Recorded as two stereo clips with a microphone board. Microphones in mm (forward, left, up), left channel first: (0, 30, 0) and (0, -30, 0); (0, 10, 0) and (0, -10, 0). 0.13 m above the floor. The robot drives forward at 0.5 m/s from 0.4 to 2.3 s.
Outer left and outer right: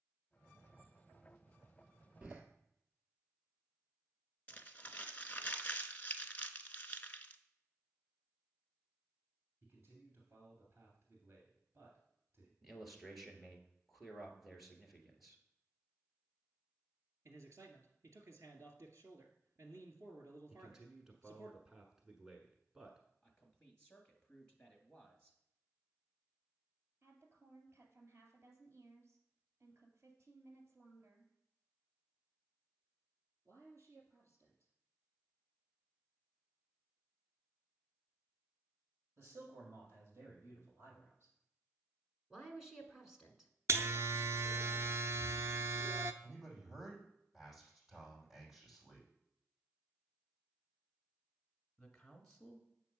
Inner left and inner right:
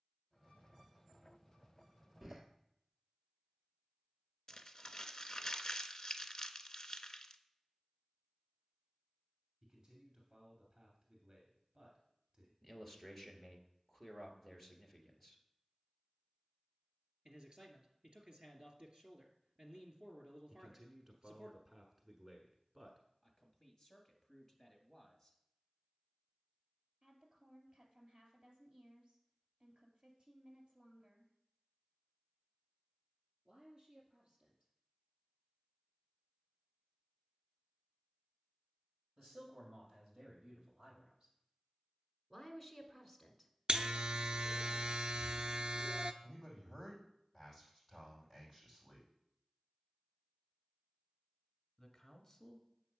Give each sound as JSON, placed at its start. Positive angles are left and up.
{"t": 2.2, "sound": "a door slam", "side_deg": -20, "distance_m": 1.5}
{"t": 4.5, "sound": "crumpling", "side_deg": 30, "distance_m": 0.6}
{"t": 9.6, "sound": "a man speaking", "side_deg": -40, "distance_m": 2.0}
{"t": 12.6, "sound": "a man speaking", "side_deg": 0, "distance_m": 1.9}
{"t": 17.2, "sound": "a man speaking", "side_deg": -55, "distance_m": 2.0}
{"t": 20.5, "sound": "a man speaking", "side_deg": -10, "distance_m": 1.1}
{"t": 23.2, "sound": "a man speaking", "side_deg": 15, "distance_m": 2.0}
{"t": 27.0, "sound": "a woman speaking", "side_deg": -45, "distance_m": 2.5}
{"t": 33.5, "sound": "a woman speaking", "side_deg": -55, "distance_m": 4.0}
{"t": 39.2, "sound": "a man speaking", "side_deg": -45, "distance_m": 4.0}
{"t": 42.3, "sound": "a woman speaking", "side_deg": -5, "distance_m": 1.4}
{"t": 43.7, "sound": "a buzzer", "side_deg": -60, "distance_m": 0.5}
{"t": 46.2, "sound": "a man speaking", "side_deg": -5, "distance_m": 5.0}
{"t": 51.8, "sound": "a man speaking", "side_deg": 10, "distance_m": 1.3}